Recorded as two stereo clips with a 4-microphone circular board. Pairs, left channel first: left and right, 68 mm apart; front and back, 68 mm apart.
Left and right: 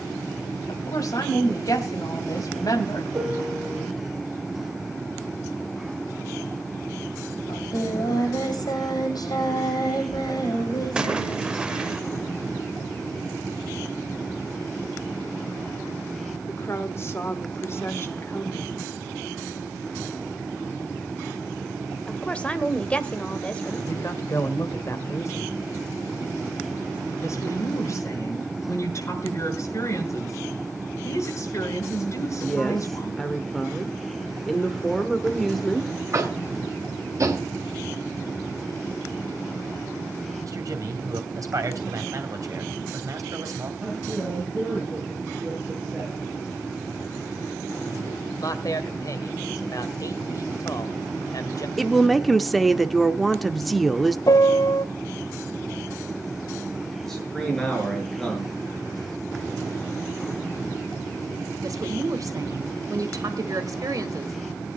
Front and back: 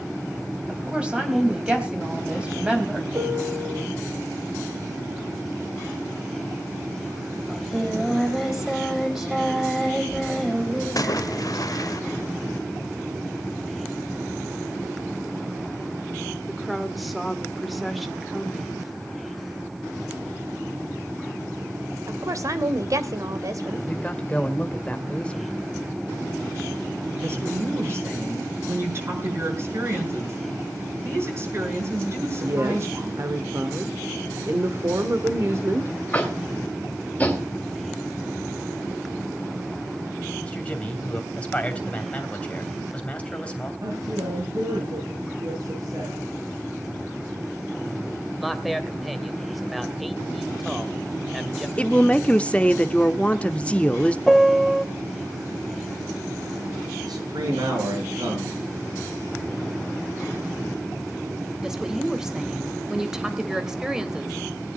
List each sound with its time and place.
0.7 s a woman speaking: 105° left, 3 m
3.1 s a piano: 140° right, 3 m
7.5 s singing: 95° left, 7.5 m
10.9 s a splash: 15° right, 0.7 m
16.5 s a woman speaking: 85° left, 1.7 m
22.1 s a woman speaking: 160° left, 1.7 m
23.9 s a man speaking: 65° left, 2 m
27.2 s a woman speaking: 130° left, 7.5 m
32.4 s a woman speaking: 175° left, 1.4 m
36.1 s tapping: 65° right, 3 m
40.4 s a man speaking: 70° right, 3 m
43.8 s a woman speaking: 165° right, 9 m
48.4 s a man speaking: 90° left, 2.0 m
51.8 s a woman speaking: straight ahead, 0.7 m
54.3 s a piano: 85° left, 0.6 m
57.0 s a man speaking: 170° left, 8 m
61.6 s a woman speaking: 100° right, 1.8 m